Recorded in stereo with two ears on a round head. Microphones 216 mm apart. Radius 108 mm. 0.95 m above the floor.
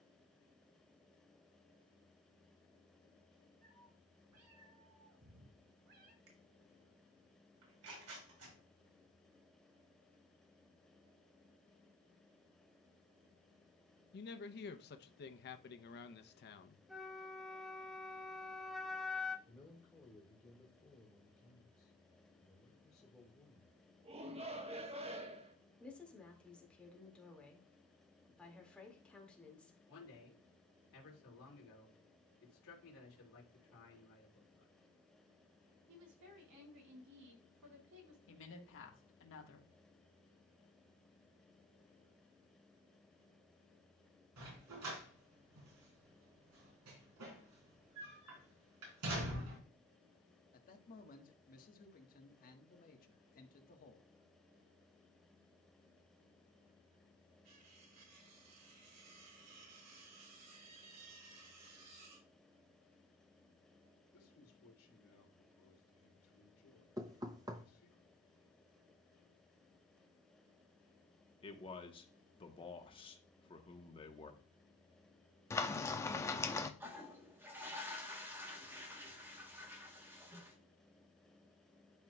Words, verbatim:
You never hear of such a thing happening around this town. Melancholia began to fall on Clarence, and the likeness of a woman. Missus Matthews appeared in the doorway. By her frank countenance, one day, ever so long ago, it struck me that I should like to try and write a book. He was very angry indeed, for the pigs... A minute passed, another. At that moment, Missus Hoopington and the Major entered the hall. This was what she now proposed to you to enjoy, was she? It was the boss for whom they worked.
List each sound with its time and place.
3.6 s a cat meowing: 65° right (ahead or behind), 3.5 m; by 6.2 s 30° right (ahead or behind), 1.3 m
6.3 s a finger snap: 60° right (ahead or behind), 2 m
7.6 s tearing paper: 65° right (ahead or behind), 4.5 m
14.1 s a man speaking: 45° left (ahead or behind), 0.7 m
16.9 s a flute: centre (ahead or behind), 0.8 m
19.5 s a man speaking: 10° left (ahead or behind), 3 m
24.1 s a shout: 25° right (ahead or behind), 1.1 m
25.8 s a woman speaking: 5° left (ahead or behind), 2 m
29.9 s a man speaking: 60° left (ahead or behind), 3 m
35.9 s a woman speaking: 85° right, 3 m
38.3 s a woman speaking: 55° left (ahead or behind), 1.6 m
44.4 s a dog barking: 80° right, 3.5 m
50.5 s a man speaking: 35° left (ahead or behind), 1.3 m
57.5 s cutlery clinking: 70° right (ahead or behind), 1.3 m
64.1 s a man speaking: 65° left (ahead or behind), 2.5 m
67.0 s knocking: 15° right (ahead or behind), 0.6 m
71.4 s a man speaking: 20° left (ahead or behind), 0.9 m
75.5 s frying: 10° left (ahead or behind), 0.6 m
76.8 s a toilet flushing: 10° right (ahead or behind), 1.2 m